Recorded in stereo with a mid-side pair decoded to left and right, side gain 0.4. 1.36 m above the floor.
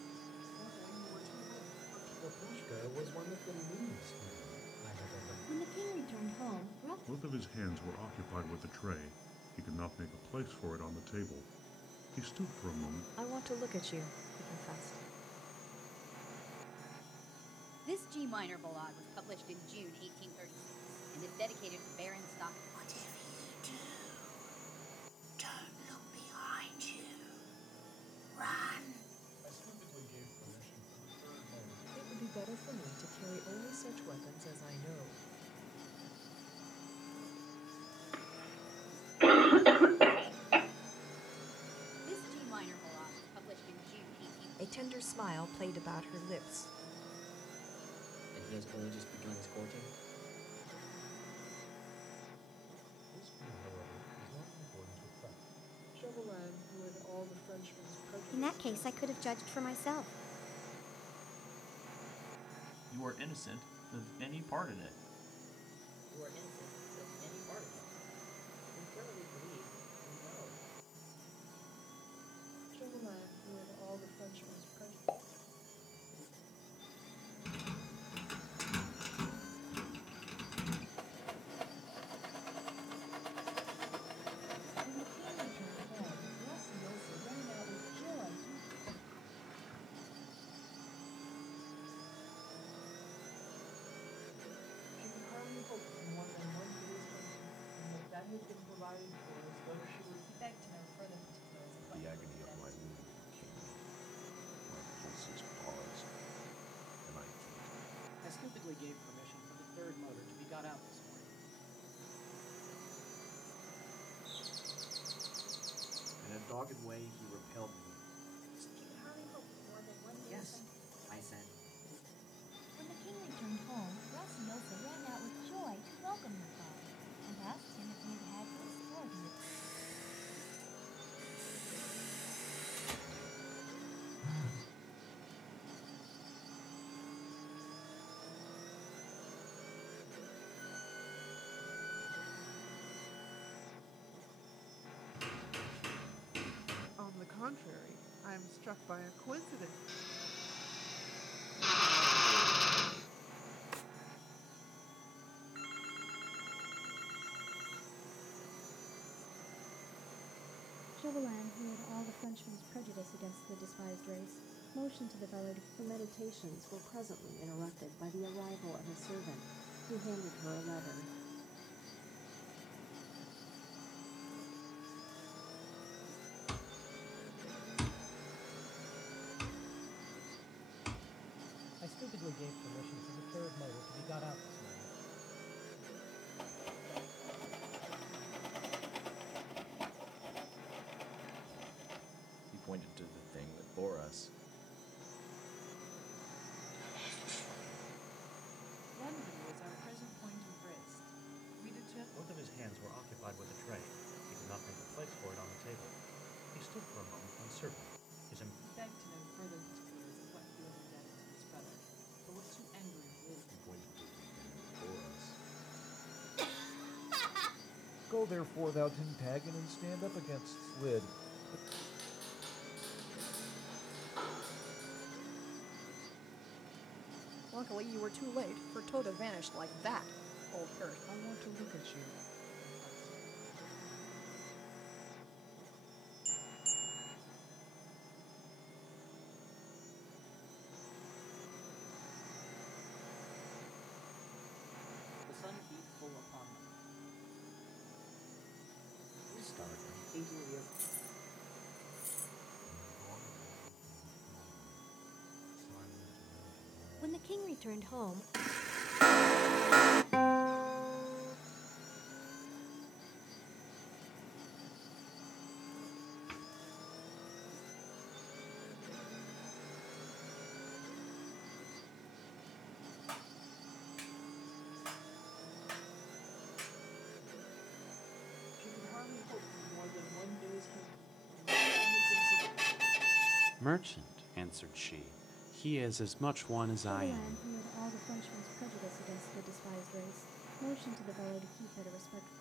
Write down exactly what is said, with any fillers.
Petrushka was one of the meanest men I have ever. When the king returned home, Rough... Both of his hands were occupied with the tray. He could not make a place for it on the table. He stooped for a moment. I want to look at you, he confessed. This G minor ballad was published in June eighteen thirty-six and is dedicated to Baron Stock. Whatever you do, don't look behind you. Run! I stupidly gave permission for the third moment. It would be better for me to carry only such weapons as I know. This G minor ballad was published in June eighteen thirty-six. A tender smile played about her lips. And he has only just begun his courting? This view, however, is not important to effect. Chauvelin, who had all the Frenchman's prejudice... In that case, I could have judged for myself. You are innocent of any part in it. You are innocent of any part of it. We thoroughly believe we know. Chauvelin, who had all the Frenchman's prejudice... Had been provided for as though she would beg to know further particulars of the agony of my wound came. My pulses paused, and I fainted. I stupidly gave permission for the third motor to be got out this morning. In a dogged way, he repelled me. Did you hardly hope more than one day? Yes, I said. When the king returned home, Graciosa ran out with joy to welcome her father. And asked him if he had had good sport in it. On the contrary, I am struck by a coincidence. Chauvelin, who had all the Frenchman's prejudice against the despised race, motioned to the valet. Her meditations were presently interrupted by the arrival of a servant, who handed her a letter. I stupidly gave permission for the third motor to be got out this morning. Pointed to the thing that bore us. London was our present point of rest. We determined... Both of his hands were occupied with the tray. He could not make a place for it on the table. He stood for a moment uncertain. His im- He begged to know further particulars of what he was indebted to his brother, but was too angry to live. He pointed to the thing that bore us. Go therefore, thou Tintaggon, and stand up against Slid. Luckily, you were too late, for Tota vanished like that, old Hurt. I want to look at you. The sun beat full upon them. We started eating you. When the king returned home... She could hardly hope for more than one day's hope. Merchant, answered she. He is as much one as I am. Who had all the Frenchman's prejudice against the despised race, motioned to the valet to keep at a respectful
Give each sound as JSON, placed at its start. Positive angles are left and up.
{"t": 0.6, "sound": "a woman speaking", "azimuth_deg": -60, "distance_m": 7.5}
{"t": 2.2, "sound": "a man speaking", "azimuth_deg": -45, "distance_m": 4.5}
{"t": 5.5, "sound": "a woman speaking", "azimuth_deg": -35, "distance_m": 2.0}
{"t": 7.1, "sound": "a man speaking", "azimuth_deg": 5, "distance_m": 1.5}
{"t": 13.2, "sound": "a woman speaking", "azimuth_deg": 0, "distance_m": 0.7}
{"t": 17.9, "sound": "a woman speaking", "azimuth_deg": -30, "distance_m": 1.1}
{"t": 22.7, "sound": "whispering", "azimuth_deg": -65, "distance_m": 2.0}
{"t": 29.4, "sound": "a man speaking", "azimuth_deg": -60, "distance_m": 7.5}
{"t": 31.9, "sound": "a woman speaking", "azimuth_deg": -10, "distance_m": 1.4}
{"t": 38.1, "sound": "a cough", "azimuth_deg": -70, "distance_m": 6.0}
{"t": 42.0, "sound": "a woman speaking", "azimuth_deg": -30, "distance_m": 2.5}
{"t": 44.6, "sound": "a woman speaking", "azimuth_deg": -10, "distance_m": 1.2}
{"t": 48.3, "sound": "a man speaking", "azimuth_deg": -70, "distance_m": 2.0}
{"t": 53.1, "sound": "a man speaking", "azimuth_deg": -5, "distance_m": 5.0}
{"t": 56.0, "sound": "a woman speaking", "azimuth_deg": -40, "distance_m": 5.0}
{"t": 58.3, "sound": "a woman speaking", "azimuth_deg": 50, "distance_m": 0.5}
{"t": 62.9, "sound": "a man speaking", "azimuth_deg": -10, "distance_m": 2.0}
{"t": 66.1, "sound": "a man speaking", "azimuth_deg": -35, "distance_m": 4.5}
{"t": 72.7, "sound": "a woman speaking", "azimuth_deg": -65, "distance_m": 4.0}
{"t": 75.1, "sound": "a pop", "azimuth_deg": 40, "distance_m": 0.6}
{"t": 77.5, "sound": "a rattle", "azimuth_deg": 10, "distance_m": 1.3}
{"t": 81.0, "sound": "a rattle", "azimuth_deg": -40, "distance_m": 1.6}
{"t": 84.8, "sound": "a woman speaking", "azimuth_deg": -20, "distance_m": 2.5}
{"t": 88.7, "sound": "a splash", "azimuth_deg": -50, "distance_m": 4.0}
{"t": 95.0, "sound": "a woman speaking", "azimuth_deg": -50, "distance_m": 4.5}
{"t": 100.3, "sound": "a woman speaking", "azimuth_deg": -55, "distance_m": 6.5}
{"t": 101.8, "sound": "a man speaking", "azimuth_deg": -45, "distance_m": 1.2}
{"t": 108.2, "sound": "a man speaking", "azimuth_deg": -45, "distance_m": 2.5}
{"t": 114.2, "sound": "a doorbell", "azimuth_deg": -45, "distance_m": 1.9}
{"t": 116.2, "sound": "a man speaking", "azimuth_deg": -35, "distance_m": 2.5}
{"t": 118.8, "sound": "a woman speaking", "azimuth_deg": -45, "distance_m": 5.5}
{"t": 120.3, "sound": "a man speaking", "azimuth_deg": -70, "distance_m": 7.0}
{"t": 122.8, "sound": "a woman speaking", "azimuth_deg": 0, "distance_m": 1.4}
{"t": 129.4, "sound": "a squeak", "azimuth_deg": -65, "distance_m": 4.0}
{"t": 134.2, "sound": "a phone buzzing", "azimuth_deg": 5, "distance_m": 1.1}
{"t": 140.6, "sound": "a flute", "azimuth_deg": -45, "distance_m": 5.0}
{"t": 145.1, "sound": "hammering", "azimuth_deg": -45, "distance_m": 4.0}
{"t": 147.0, "sound": "a woman speaking", "azimuth_deg": -65, "distance_m": 0.5}
{"t": 149.9, "sound": "a drill", "azimuth_deg": 10, "distance_m": 1.2}
{"t": 153.7, "sound": "a drawer", "azimuth_deg": -70, "distance_m": 1.4}
{"t": 155.6, "sound": "a phone ringing", "azimuth_deg": -35, "distance_m": 3.0}
{"t": 161.0, "sound": "a woman speaking", "azimuth_deg": -50, "distance_m": 0.9}
{"t": 165.8, "sound": "a woman speaking", "azimuth_deg": -35, "distance_m": 1.3}
{"t": 176.5, "sound": "an alarm clock", "azimuth_deg": -5, "distance_m": 2.5}
{"t": 181.8, "sound": "a man speaking", "azimuth_deg": 25, "distance_m": 0.7}
{"t": 186.4, "sound": "a rattle", "azimuth_deg": 0, "distance_m": 3.0}
{"t": 192.5, "sound": "a man speaking", "azimuth_deg": -65, "distance_m": 0.8}
{"t": 196.7, "sound": "a sneeze", "azimuth_deg": -60, "distance_m": 6.5}
{"t": 199.0, "sound": "a woman speaking", "azimuth_deg": -15, "distance_m": 3.5}
{"t": 202.2, "sound": "a man speaking", "azimuth_deg": -20, "distance_m": 2.0}
{"t": 208.6, "sound": "a woman speaking", "azimuth_deg": -45, "distance_m": 3.0}
{"t": 213.5, "sound": "a man speaking", "azimuth_deg": -35, "distance_m": 1.9}
{"t": 216.4, "sound": "laughter", "azimuth_deg": -70, "distance_m": 0.7}
{"t": 218.1, "sound": "a man speaking", "azimuth_deg": 30, "distance_m": 0.6}
{"t": 221.7, "sound": "footsteps", "azimuth_deg": -5, "distance_m": 5.0}
{"t": 227.5, "sound": "a woman speaking", "azimuth_deg": -40, "distance_m": 0.6}
{"t": 231.1, "sound": "a woman speaking", "azimuth_deg": -65, "distance_m": 0.9}
{"t": 236.2, "sound": "a bell", "azimuth_deg": -35, "distance_m": 1.3}
{"t": 245.3, "sound": "a man speaking", "azimuth_deg": -50, "distance_m": 2.5}
{"t": 249.3, "sound": "a man speaking", "azimuth_deg": -55, "distance_m": 4.5}
{"t": 250.7, "sound": "keys jangling", "azimuth_deg": -5, "distance_m": 1.3}
{"t": 252.7, "sound": "a man speaking", "azimuth_deg": -65, "distance_m": 8.0}
{"t": 257.0, "sound": "a woman speaking", "azimuth_deg": 5, "distance_m": 0.7}
{"t": 258.3, "sound": "a chime", "azimuth_deg": -55, "distance_m": 0.7}
{"t": 260.1, "sound": "a guitar", "azimuth_deg": 0, "distance_m": 0.7}
{"t": 266.3, "sound": "a cupboard door", "azimuth_deg": -10, "distance_m": 3.5}
{"t": 273.1, "sound": "a clap", "azimuth_deg": -60, "distance_m": 5.5}
{"t": 278.6, "sound": "a woman speaking", "azimuth_deg": -40, "distance_m": 2.5}
{"t": 281.5, "sound": "a violin", "azimuth_deg": -15, "distance_m": 2.5}
{"t": 283.6, "sound": "a man speaking", "azimuth_deg": -10, "distance_m": 0.7}
{"t": 286.8, "sound": "a woman speaking", "azimuth_deg": -45, "distance_m": 0.9}